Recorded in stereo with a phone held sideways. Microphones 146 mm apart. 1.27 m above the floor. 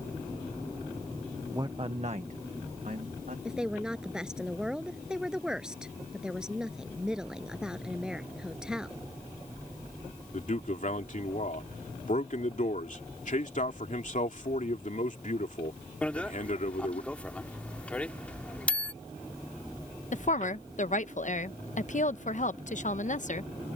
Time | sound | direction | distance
1.5 | a man speaking | 15° right (ahead or behind) | ?
3.5 | a woman speaking | 5° right (ahead or behind) | ?
10.3 | a man speaking | 60° left (ahead or behind) | ?
16.0 | a bicycle bell | 10° left (ahead or behind) | ?
20.1 | a woman speaking | 60° left (ahead or behind) | ?